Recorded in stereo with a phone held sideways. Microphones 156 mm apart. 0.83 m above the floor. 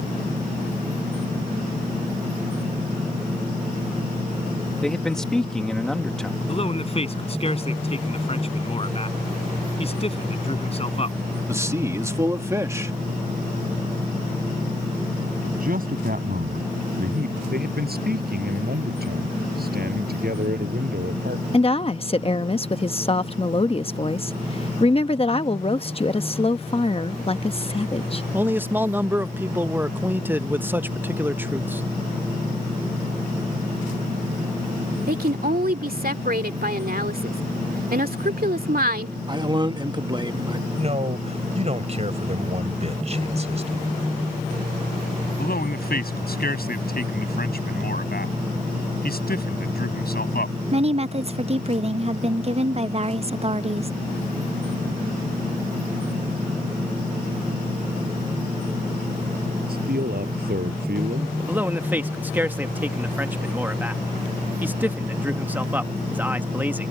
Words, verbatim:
They had been speaking in an undertone. The low in the face could scarcely have taken the Frenchman more aback. He stiffened and drew himself up. The sea is full of fish. Just at that moment, the heat. They had been speaking in an undertone, standing together at a window apart. And I, said Aramis with his soft, melodious voice, remember that I will roast you at a slow fire like a savage. Only a small number of people were acquainted with such particular truths. They can only be separated by analysis. And a scrupulous mind... I alone am to blame. I... No, you don't care for them one bit, she insisted. The blow in the face could scarcely have taken the Frenchman more aback. He stiffened and drew himself up. Many methods for deep breathing have been given by various authorities. Feel up, third feeling. The blow in the face could scarcely have taken the Frenchman more aback. He stiffened and drew himself up, his eyes blazing.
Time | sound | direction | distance
4.8 | a man speaking | 5° left (ahead or behind) | ?
6.4 | a man speaking | 40° left (ahead or behind) | ?
11.5 | a man speaking | 20° right (ahead or behind) | ?
15.4 | a man speaking | 65° right (ahead or behind) | ?
17.5 | a man speaking | 75° right (ahead or behind) | ?
21.5 | a woman speaking | 35° left (ahead or behind) | ?
28.3 | a man speaking | 15° right (ahead or behind) | ?
35.1 | a woman speaking | 70° right (ahead or behind) | ?
39.3 | a man speaking | 30° right (ahead or behind) | ?
40.8 | a man speaking | 45° right (ahead or behind) | ?
45.3 | a man speaking | 75° left (ahead or behind) | ?
50.7 | a woman speaking | 40° right (ahead or behind) | ?
59.7 | a man speaking | 80° right | ?
61.4 | a man speaking | 10° right (ahead or behind) | ?